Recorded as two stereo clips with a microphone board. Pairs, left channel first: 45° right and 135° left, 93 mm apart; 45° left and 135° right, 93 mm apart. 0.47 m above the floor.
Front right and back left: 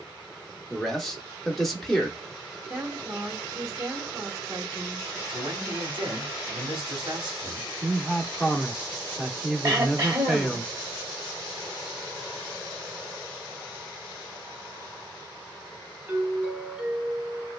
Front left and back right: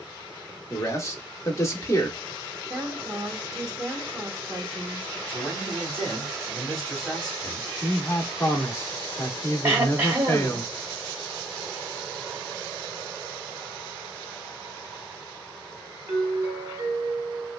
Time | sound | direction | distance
0.7 | a man speaking | 40° left | 0.8 m
2.7 | a woman speaking | 145° left | 1.1 m
5.3 | a man speaking | 130° left | 2 m
7.8 | a man speaking | 65° left | 0.9 m
9.6 | throat clearing | 165° left | 1.3 m
16.1 | a doorbell | 165° right | 1.4 m